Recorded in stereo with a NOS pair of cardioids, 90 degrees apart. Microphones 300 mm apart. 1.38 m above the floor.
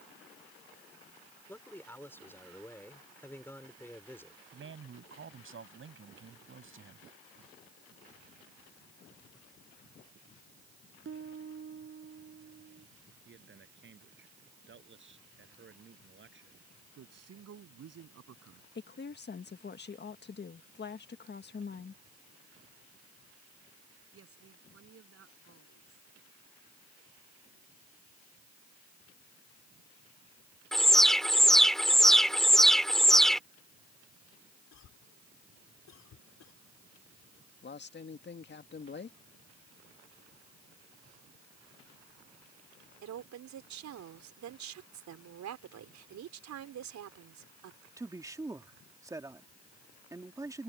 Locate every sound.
1.5 s a man speaking: 5° left
4.5 s a man speaking: 40° right
11.1 s a piano: 40° right
13.2 s a man speaking: 40° right
17.0 s a man speaking: 55° right
18.8 s a woman speaking: 35° left
24.1 s a woman speaking: 50° right
30.7 s an alarm: straight ahead
34.7 s a cough: 60° left
37.6 s a man speaking: 35° left
43.0 s a woman speaking: 65° right
48.0 s a man speaking: 10° right